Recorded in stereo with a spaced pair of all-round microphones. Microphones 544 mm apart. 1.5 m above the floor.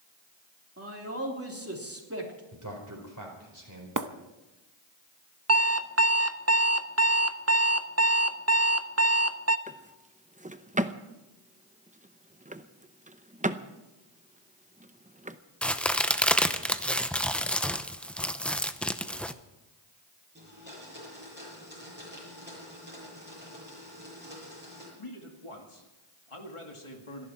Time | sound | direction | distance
0.8 | a man speaking | 25° right (ahead or behind) | 3.5 m
2.5 | a man speaking | 35° right (ahead or behind) | 4.5 m
4.0 | breaking glass | 35° right (ahead or behind) | 0.9 m
5.5 | an alarm clock | 30° right (ahead or behind) | 0.6 m
9.7 | a drawer | 15° right (ahead or behind) | 0.7 m
15.6 | a crack | centre (ahead or behind) | 0.7 m
20.4 | a blender | 20° right (ahead or behind) | 8.5 m
25.0 | a man speaking | 65° left (ahead or behind) | 2.5 m